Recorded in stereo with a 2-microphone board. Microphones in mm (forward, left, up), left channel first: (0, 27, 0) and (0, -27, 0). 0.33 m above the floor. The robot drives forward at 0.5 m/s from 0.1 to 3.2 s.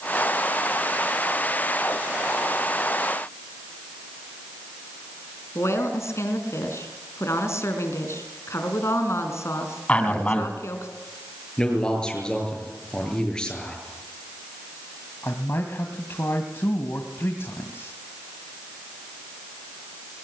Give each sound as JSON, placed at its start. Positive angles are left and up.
{"t": 5.5, "sound": "a woman speaking", "side_deg": 60, "distance_m": 4.0}
{"t": 9.9, "sound": "a man speaking", "side_deg": 25, "distance_m": 3.0}
{"t": 11.6, "sound": "a man speaking", "side_deg": 15, "distance_m": 7.5}
{"t": 15.2, "sound": "a man speaking", "side_deg": 50, "distance_m": 2.0}